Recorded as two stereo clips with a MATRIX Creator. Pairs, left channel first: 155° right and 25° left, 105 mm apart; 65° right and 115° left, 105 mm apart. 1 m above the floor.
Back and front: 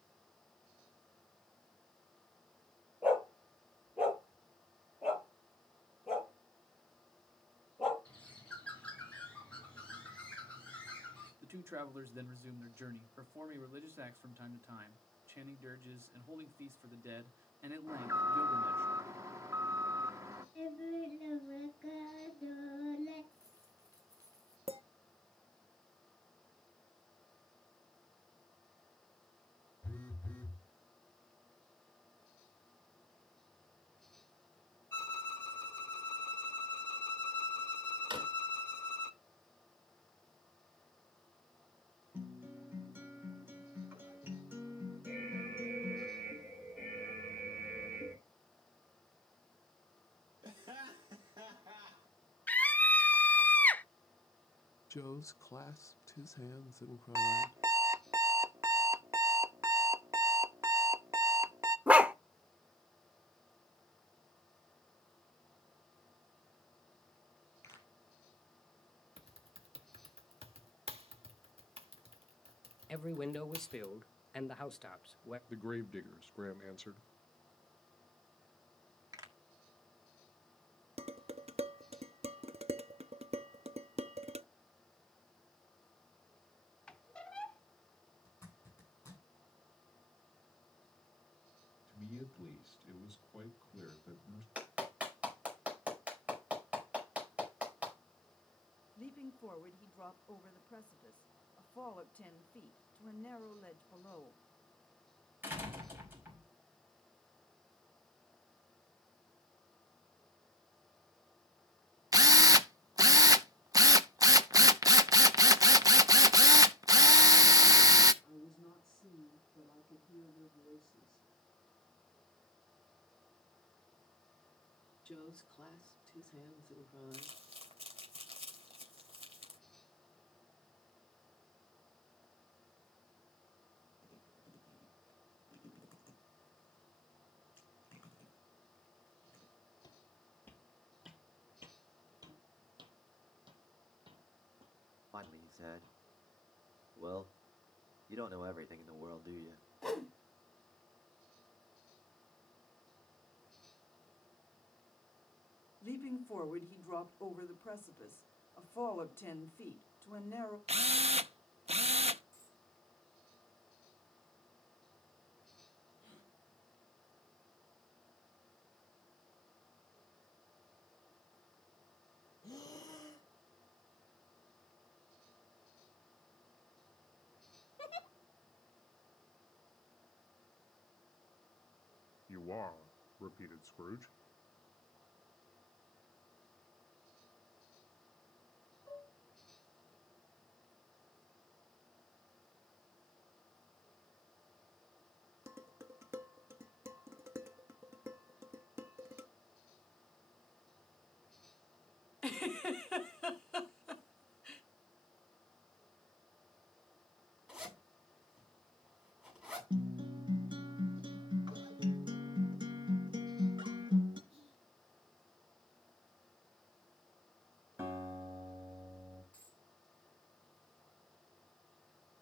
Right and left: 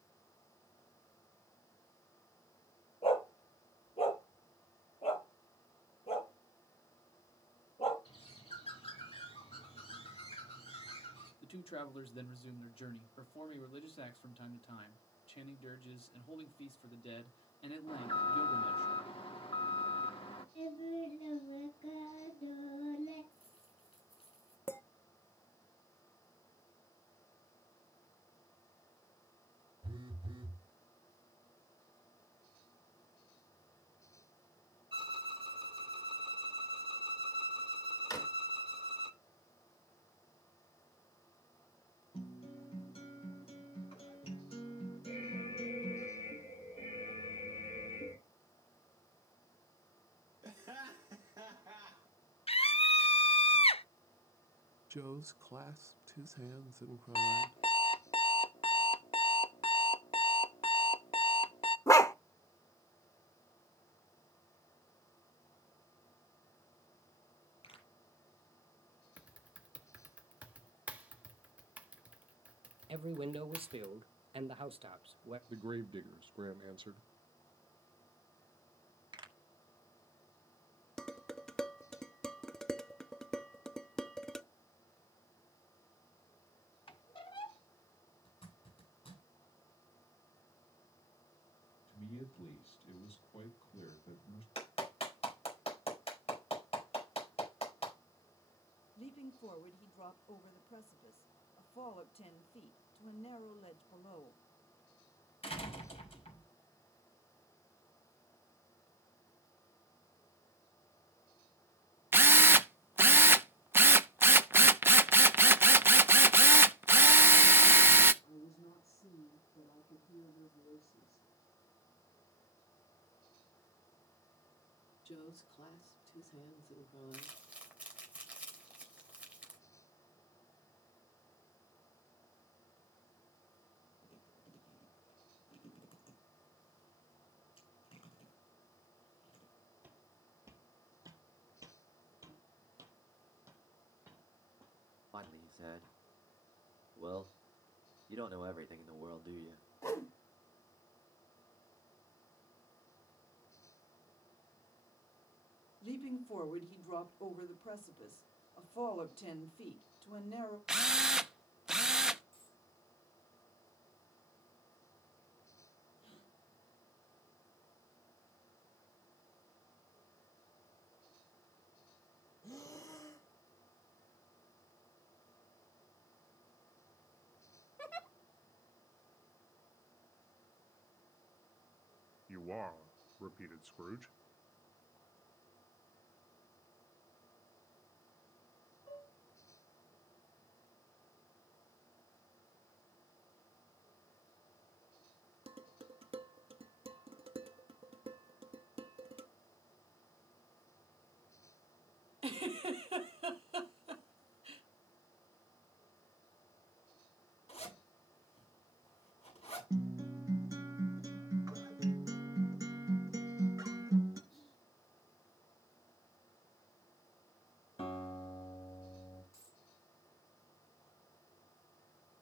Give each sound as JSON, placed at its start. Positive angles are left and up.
{"t": 3.0, "sound": "a dog barking", "azimuth_deg": -55, "distance_m": 7.0}
{"t": 8.1, "sound": "a bird", "azimuth_deg": -80, "distance_m": 7.5}
{"t": 11.4, "sound": "a man speaking", "azimuth_deg": -40, "distance_m": 1.7}
{"t": 17.9, "sound": "an alarm", "azimuth_deg": -40, "distance_m": 1.2}
{"t": 20.6, "sound": "singing", "azimuth_deg": -70, "distance_m": 9.5}
{"t": 23.3, "sound": "keys jangling", "azimuth_deg": -90, "distance_m": 8.0}
{"t": 24.7, "sound": "a clink", "azimuth_deg": 5, "distance_m": 0.9}
{"t": 29.8, "sound": "a phone buzzing", "azimuth_deg": 130, "distance_m": 1.6}
{"t": 34.9, "sound": "a violin", "azimuth_deg": 135, "distance_m": 1.5}
{"t": 38.1, "sound": "a drawer", "azimuth_deg": -15, "distance_m": 2.0}
{"t": 42.1, "sound": "a guitar", "azimuth_deg": -45, "distance_m": 3.0}
{"t": 45.0, "sound": "an alarm", "azimuth_deg": -75, "distance_m": 9.5}
{"t": 50.4, "sound": "laughter", "azimuth_deg": 65, "distance_m": 1.3}
{"t": 52.5, "sound": "a scream", "azimuth_deg": -85, "distance_m": 0.5}
{"t": 54.9, "sound": "a woman speaking", "azimuth_deg": 160, "distance_m": 0.5}
{"t": 57.1, "sound": "an alarm clock", "azimuth_deg": -40, "distance_m": 0.6}
{"t": 61.9, "sound": "a dog barking", "azimuth_deg": -45, "distance_m": 0.7}
{"t": 67.6, "sound": "a pop", "azimuth_deg": -90, "distance_m": 9.0}
{"t": 69.2, "sound": "typing on a keyboard", "azimuth_deg": 35, "distance_m": 1.7}
{"t": 72.9, "sound": "a man speaking", "azimuth_deg": 120, "distance_m": 0.9}
{"t": 75.5, "sound": "a man speaking", "azimuth_deg": 115, "distance_m": 0.6}
{"t": 79.1, "sound": "a pop", "azimuth_deg": 75, "distance_m": 1.7}
{"t": 81.0, "sound": "dishes clattering", "azimuth_deg": 15, "distance_m": 0.5}
{"t": 86.9, "sound": "a squeak", "azimuth_deg": -80, "distance_m": 0.9}
{"t": 88.2, "sound": "a zipper", "azimuth_deg": -90, "distance_m": 9.5}
{"t": 91.9, "sound": "a man speaking", "azimuth_deg": -65, "distance_m": 7.0}
{"t": 94.5, "sound": "a clap", "azimuth_deg": -55, "distance_m": 5.0}
{"t": 99.0, "sound": "a woman speaking", "azimuth_deg": -80, "distance_m": 1.1}
{"t": 105.4, "sound": "a door slam", "azimuth_deg": -50, "distance_m": 5.0}
{"t": 112.1, "sound": "a drill", "azimuth_deg": 55, "distance_m": 0.7}
{"t": 118.2, "sound": "a woman speaking", "azimuth_deg": -70, "distance_m": 9.0}
{"t": 125.0, "sound": "a woman speaking", "azimuth_deg": -75, "distance_m": 2.0}
{"t": 127.1, "sound": "crumpling", "azimuth_deg": 35, "distance_m": 3.0}
{"t": 134.0, "sound": "chewing", "azimuth_deg": -90, "distance_m": 8.0}
{"t": 139.8, "sound": "footsteps", "azimuth_deg": 180, "distance_m": 1.3}
{"t": 145.1, "sound": "a man speaking", "azimuth_deg": 75, "distance_m": 1.3}
{"t": 149.8, "sound": "a whoosh", "azimuth_deg": -75, "distance_m": 0.9}
{"t": 155.8, "sound": "a woman speaking", "azimuth_deg": -90, "distance_m": 2.0}
{"t": 160.7, "sound": "a drill", "azimuth_deg": 30, "distance_m": 0.7}
{"t": 162.3, "sound": "a dropped coin", "azimuth_deg": -95, "distance_m": 7.5}
{"t": 166.0, "sound": "a gasp", "azimuth_deg": -85, "distance_m": 8.5}
{"t": 172.4, "sound": "breathing", "azimuth_deg": -115, "distance_m": 1.1}
{"t": 177.8, "sound": "a giggle", "azimuth_deg": -140, "distance_m": 1.2}
{"t": 182.3, "sound": "a man speaking", "azimuth_deg": -155, "distance_m": 0.5}
{"t": 188.9, "sound": "dishes clattering", "azimuth_deg": -95, "distance_m": 6.5}
{"t": 195.5, "sound": "dishes clattering", "azimuth_deg": 90, "distance_m": 0.8}
{"t": 202.2, "sound": "a giggle", "azimuth_deg": 120, "distance_m": 2.5}
{"t": 207.5, "sound": "a zipper", "azimuth_deg": -60, "distance_m": 7.5}
{"t": 209.7, "sound": "a guitar", "azimuth_deg": 55, "distance_m": 2.5}
{"t": 214.3, "sound": "whispering", "azimuth_deg": 20, "distance_m": 2.5}
{"t": 217.8, "sound": "a guitar", "azimuth_deg": -45, "distance_m": 6.0}
{"t": 219.3, "sound": "a dropped coin", "azimuth_deg": -80, "distance_m": 6.5}